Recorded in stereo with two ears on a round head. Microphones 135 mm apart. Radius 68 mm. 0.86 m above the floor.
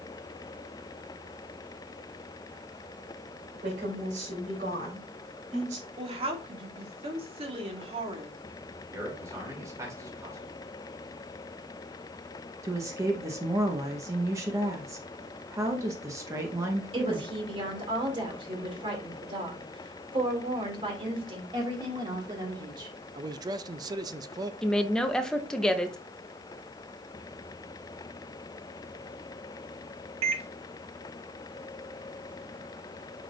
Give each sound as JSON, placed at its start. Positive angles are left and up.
{"t": 3.6, "sound": "a woman speaking", "side_deg": -55, "distance_m": 3.5}
{"t": 6.0, "sound": "a woman speaking", "side_deg": -40, "distance_m": 1.5}
{"t": 8.9, "sound": "a man speaking", "side_deg": -20, "distance_m": 3.0}
{"t": 12.6, "sound": "a woman speaking", "side_deg": -20, "distance_m": 0.8}
{"t": 16.9, "sound": "a woman speaking", "side_deg": -35, "distance_m": 2.5}
{"t": 21.5, "sound": "a woman speaking", "side_deg": -30, "distance_m": 1.9}
{"t": 23.1, "sound": "a man speaking", "side_deg": -25, "distance_m": 0.5}
{"t": 24.6, "sound": "a woman speaking", "side_deg": 5, "distance_m": 0.7}
{"t": 30.2, "sound": "a microwave", "side_deg": -40, "distance_m": 0.6}